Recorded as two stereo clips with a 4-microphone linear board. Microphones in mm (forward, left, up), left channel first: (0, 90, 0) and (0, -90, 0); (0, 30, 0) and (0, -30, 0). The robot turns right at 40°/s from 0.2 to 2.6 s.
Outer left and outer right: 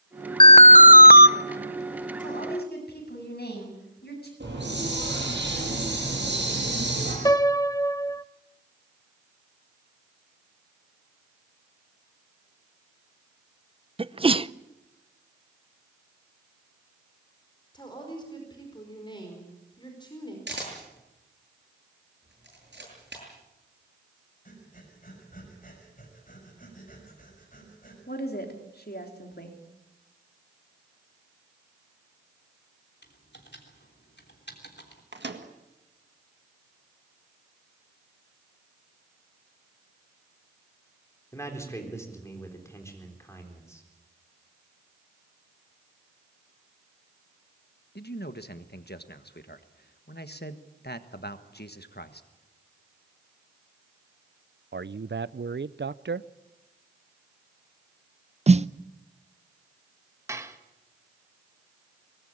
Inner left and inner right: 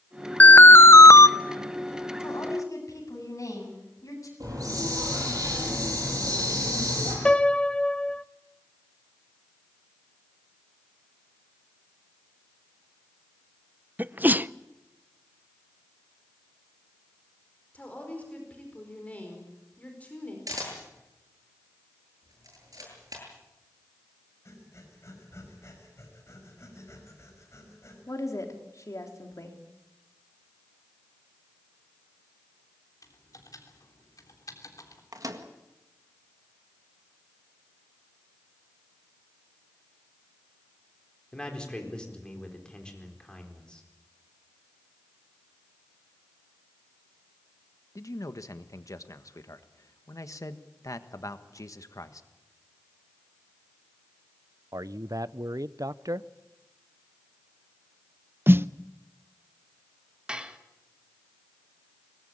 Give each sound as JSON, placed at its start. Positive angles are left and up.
{"t": 0.4, "sound": "an alarm", "azimuth_deg": 30, "distance_m": 0.5}
{"t": 2.2, "sound": "a woman speaking", "side_deg": 45, "distance_m": 8.5}
{"t": 4.4, "sound": "a hiss", "side_deg": -75, "distance_m": 8.5}
{"t": 7.2, "sound": "a piano", "side_deg": 20, "distance_m": 0.8}
{"t": 14.0, "sound": "a sneeze", "side_deg": -30, "distance_m": 0.6}
{"t": 17.7, "sound": "a woman speaking", "side_deg": 25, "distance_m": 4.5}
{"t": 20.5, "sound": "a camera shutter", "side_deg": -75, "distance_m": 9.0}
{"t": 24.4, "sound": "breathing", "side_deg": 50, "distance_m": 5.5}
{"t": 28.1, "sound": "a woman speaking", "side_deg": 60, "distance_m": 3.5}
{"t": 33.0, "sound": "typing on a keyboard", "side_deg": 70, "distance_m": 3.0}
{"t": 35.1, "sound": "a microwave", "side_deg": -75, "distance_m": 1.7}
{"t": 41.3, "sound": "a man speaking", "side_deg": 15, "distance_m": 4.0}
{"t": 48.0, "sound": "a man speaking", "side_deg": 65, "distance_m": 1.4}
{"t": 54.7, "sound": "a man speaking", "side_deg": -75, "distance_m": 0.6}
{"t": 58.5, "sound": "a snare drum", "side_deg": -40, "distance_m": 0.5}
{"t": 60.3, "sound": "dishes clattering", "side_deg": -15, "distance_m": 1.2}